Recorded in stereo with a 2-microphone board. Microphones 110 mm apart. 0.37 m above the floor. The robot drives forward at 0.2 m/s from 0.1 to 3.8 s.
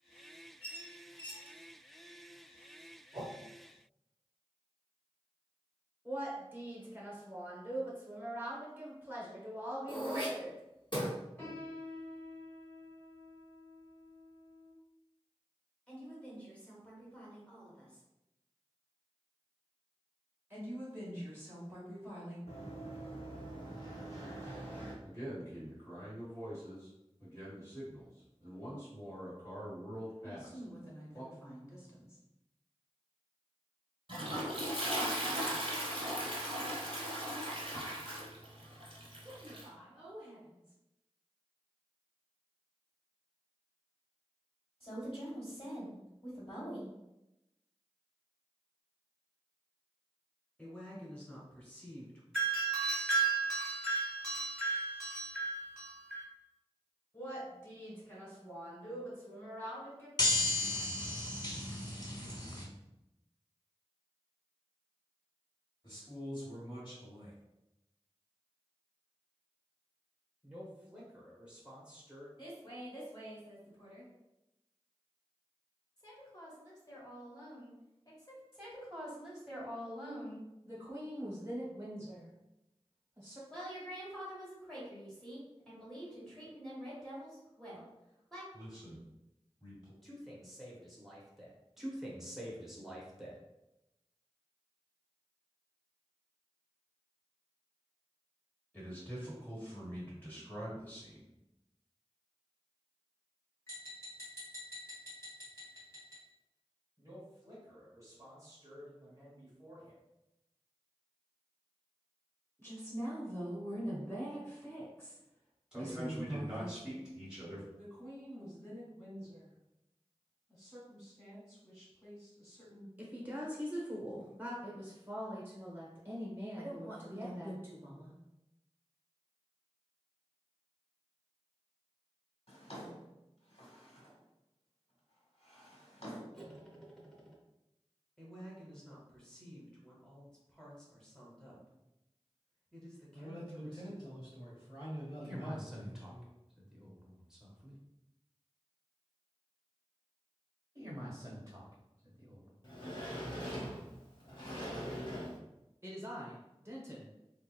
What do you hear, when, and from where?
0.6 s a squeak: 20° right (ahead or behind), 0.8 m; by 1.6 s 15° right (ahead or behind), 1.0 m
3.1 s a whoosh: 55° right (ahead or behind), 0.7 m
6.0 s a woman speaking: 20° right (ahead or behind), 0.8 m
9.9 s throat clearing: 45° left (ahead or behind), 1.3 m
11.4 s a piano: 20° left (ahead or behind), 1.9 m
15.9 s a woman speaking: 10° left (ahead or behind), 1.1 m
20.5 s a woman speaking: 20° right (ahead or behind), 1.5 m
22.5 s running footsteps: 75° left (ahead or behind), 1.3 m; by 24.9 s 10° left (ahead or behind), 1.3 m
25.0 s a man speaking: 20° left (ahead or behind), 1.3 m
30.2 s a woman speaking: 30° left (ahead or behind), 1.3 m
34.1 s a toilet flushing: 50° right (ahead or behind), 1.3 m
39.2 s a woman speaking: 10° right (ahead or behind), 1.1 m
44.8 s a woman speaking: 45° left (ahead or behind), 1.9 m
50.6 s a man speaking: 15° left (ahead or behind), 1.2 m
52.3 s a doorbell: 5° left (ahead or behind), 1.5 m
57.1 s a woman speaking: 20° left (ahead or behind), 1.6 m
60.2 s a chime: 40° left (ahead or behind), 0.5 m
65.8 s a man speaking: 40° left (ahead or behind), 1.6 m
70.4 s a man speaking: 10° right (ahead or behind), 0.8 m
72.4 s a woman speaking: 40° left (ahead or behind), 1.8 m
76.0 s a woman speaking: 35° left (ahead or behind), 1.1 m
78.5 s a woman speaking: 5° right (ahead or behind), 2.0 m
80.7 s a woman speaking: 20° right (ahead or behind), 0.8 m
83.5 s a woman speaking: 5° left (ahead or behind), 1.8 m
88.5 s a man speaking: 40° left (ahead or behind), 1.6 m
90.0 s a man speaking: centre (ahead or behind), 1.0 m
91.8 s a man speaking: 5° right (ahead or behind), 0.8 m
98.7 s a man speaking: 15° left (ahead or behind), 1.6 m
103.7 s tapping: 30° left (ahead or behind), 1.4 m
107.0 s a man speaking: 30° right (ahead or behind), 1.4 m
112.6 s a woman speaking: 20° left (ahead or behind), 1.4 m
115.7 s a man speaking: 5° right (ahead or behind), 1.7 m
117.7 s a woman speaking: 10° left (ahead or behind), 1.1 m
123.0 s a woman speaking: 15° right (ahead or behind), 0.8 m
124.6 s a woman speaking: 20° right (ahead or behind), 0.9 m
126.6 s a woman speaking: 20° right (ahead or behind), 1.0 m
132.5 s a drawer: 65° left (ahead or behind), 1.3 m
136.3 s cutlery clinking: 5° left (ahead or behind), 0.6 m
138.2 s a man speaking: 5° left (ahead or behind), 1.0 m
143.1 s a man speaking: 40° left (ahead or behind), 1.4 m
145.2 s a man speaking: 5° right (ahead or behind), 0.9 m
150.8 s a man speaking: 25° right (ahead or behind), 1.7 m
152.6 s a sliding door: 45° left (ahead or behind), 0.7 m
155.8 s a man speaking: 25° right (ahead or behind), 0.8 m